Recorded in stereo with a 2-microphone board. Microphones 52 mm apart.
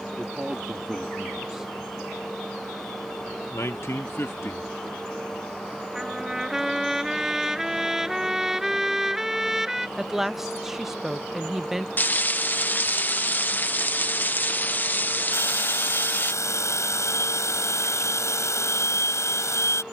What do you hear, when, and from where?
0.2 s a man speaking: 25° right (ahead or behind); by 4.8 s 50° left (ahead or behind)
6.0 s a trumpet: 5° right (ahead or behind)
10.0 s a woman speaking: 5° right (ahead or behind)
12.0 s frying: 35° left (ahead or behind)
15.3 s a bell: 70° left (ahead or behind)